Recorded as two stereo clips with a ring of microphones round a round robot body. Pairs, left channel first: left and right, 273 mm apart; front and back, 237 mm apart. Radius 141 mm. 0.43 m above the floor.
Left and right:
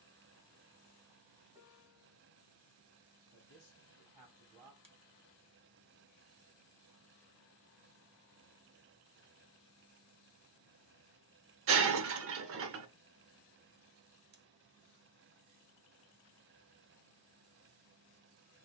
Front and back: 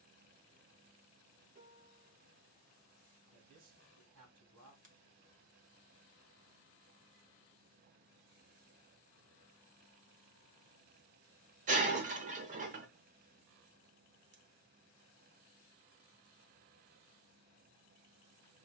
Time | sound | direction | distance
1.6 | a piano | 155° right | 1.5 m
3.3 | a man speaking | 150° right | 3 m
4.8 | a finger snap | 145° right | 0.8 m
11.7 | breaking glass | 125° right | 0.7 m
14.3 | scissors | 130° right | 0.8 m